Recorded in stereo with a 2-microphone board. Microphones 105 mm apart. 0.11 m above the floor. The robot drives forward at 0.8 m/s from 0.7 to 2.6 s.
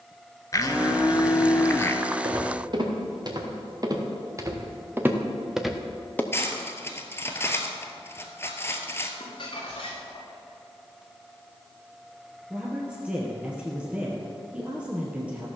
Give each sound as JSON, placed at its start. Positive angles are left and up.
{"t": 0.5, "sound": "a blender", "side_deg": 35, "distance_m": 0.8}
{"t": 2.2, "sound": "footsteps", "side_deg": -50, "distance_m": 3.0}
{"t": 6.3, "sound": "cutlery clinking", "side_deg": 25, "distance_m": 1.1}
{"t": 9.2, "sound": "crumpling", "side_deg": 50, "distance_m": 3.5}
{"t": 12.5, "sound": "a woman speaking", "side_deg": -10, "distance_m": 2.0}